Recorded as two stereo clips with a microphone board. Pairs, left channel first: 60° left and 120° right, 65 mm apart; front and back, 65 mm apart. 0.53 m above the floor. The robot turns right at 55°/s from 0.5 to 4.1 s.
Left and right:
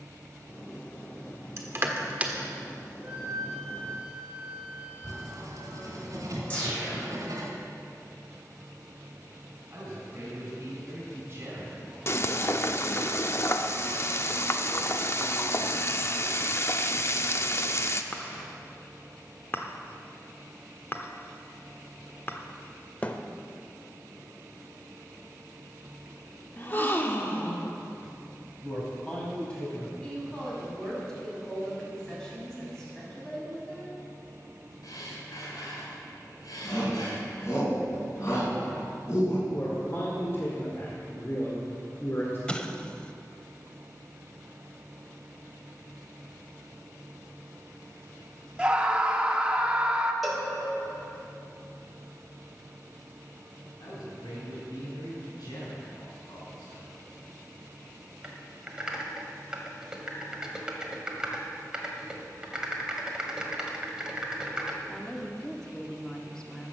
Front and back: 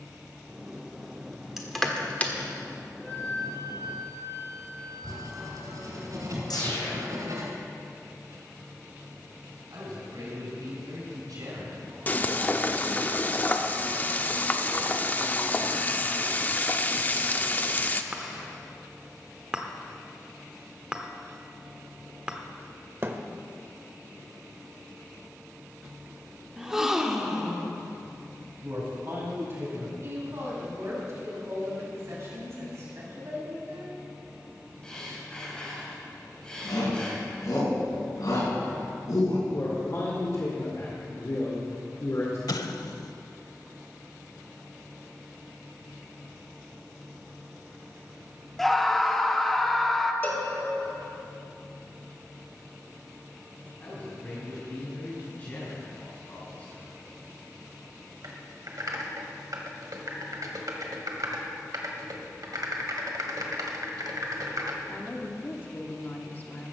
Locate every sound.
1.6 s crushing: 95° right, 1.3 m; by 2.3 s 50° right, 1.3 m
3.0 s a flute: 60° right, 2.5 m; by 5.4 s straight ahead, 2.5 m
5.0 s writing: 155° right, 2.5 m
6.5 s a whoosh: 5° right, 4.5 m
9.7 s a man speaking: 170° right, 4.5 m
12.1 s frying: 45° left, 0.5 m
18.1 s a chime: 110° left, 0.9 m
23.0 s a thud: 125° left, 0.7 m
26.6 s a gasp: 100° left, 1.0 m
28.6 s a man speaking: 130° left, 4 m
30.0 s a woman speaking: 140° left, 4.5 m
34.8 s breathing: 75° left, 3 m
36.6 s a shout: 20° left, 4 m
39.5 s a man speaking: 20° left, 1.9 m
42.5 s an explosion: 15° right, 0.6 m
48.6 s a scream: 75° right, 0.7 m
50.2 s a cowbell: 35° right, 1.3 m
53.8 s a man speaking: 50° left, 4.5 m
58.2 s typing on a keyboard: 165° left, 1.5 m
64.9 s a woman speaking: 5° right, 1.1 m